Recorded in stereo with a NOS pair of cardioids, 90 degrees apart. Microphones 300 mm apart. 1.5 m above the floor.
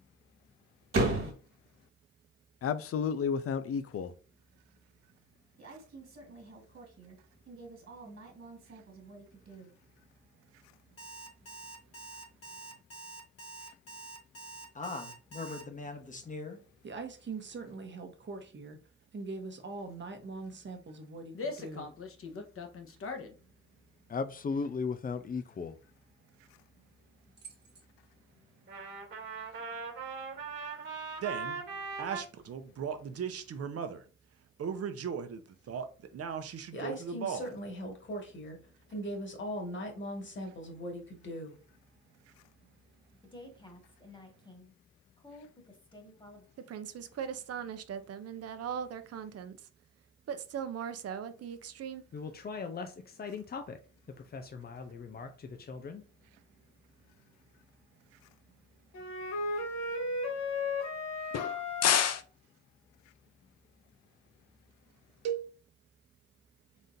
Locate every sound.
0.9 s a door slam: 45° right, 1.9 m
2.6 s a man speaking: 50° left, 0.5 m
5.6 s a woman speaking: 45° right, 1.9 m
11.0 s an alarm clock: 60° left, 2.5 m
14.8 s a man speaking: 25° left, 1.1 m
16.8 s a woman speaking: 40° right, 1.1 m
21.3 s a man speaking: 50° left, 1.2 m
24.1 s a man speaking: 30° left, 0.5 m
27.4 s keys jangling: 35° right, 1.4 m
28.7 s a trumpet: 40° right, 1.7 m
31.2 s a man speaking: 55° right, 0.8 m
36.7 s a woman speaking: 40° left, 1.8 m
43.2 s a woman speaking: 15° left, 1.6 m
46.6 s a woman speaking: 55° right, 0.7 m
52.1 s a man speaking: 35° left, 0.6 m
58.9 s a flute: 70° left, 1.3 m
61.3 s a crack: 60° left, 0.6 m
65.2 s a cowbell: 60° right, 0.5 m